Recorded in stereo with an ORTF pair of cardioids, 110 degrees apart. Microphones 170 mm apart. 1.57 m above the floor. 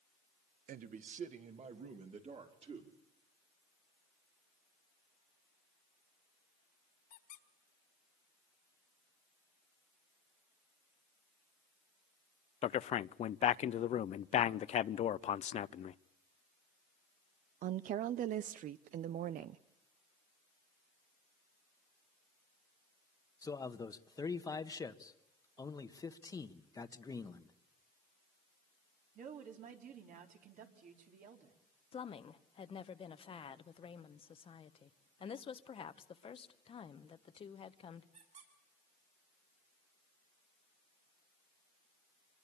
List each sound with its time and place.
0.7 s a man speaking: 55° right, 1.3 m; by 2.9 s 40° right, 4.5 m
7.1 s a squeak: 70° left, 3 m
12.6 s a man speaking: 45° left, 0.6 m
17.6 s a woman speaking: 60° right, 0.6 m
23.4 s a man speaking: 20° left, 1.4 m
29.1 s a woman speaking: 55° right, 3.5 m
31.9 s a woman speaking: 35° left, 1.2 m
38.1 s a squeak: 45° right, 6.5 m